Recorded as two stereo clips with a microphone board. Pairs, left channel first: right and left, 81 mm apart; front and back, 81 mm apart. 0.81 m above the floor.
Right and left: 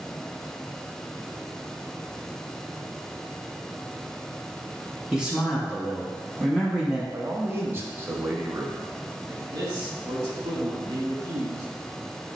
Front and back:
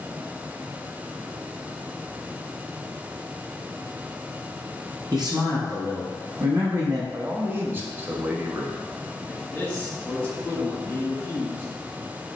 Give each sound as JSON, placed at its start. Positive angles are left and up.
{"t": 5.1, "sound": "a man speaking", "azimuth_deg": 170, "distance_m": 0.8}
{"t": 7.1, "sound": "a man speaking", "azimuth_deg": 135, "distance_m": 0.5}
{"t": 9.3, "sound": "a man speaking", "azimuth_deg": 65, "distance_m": 1.1}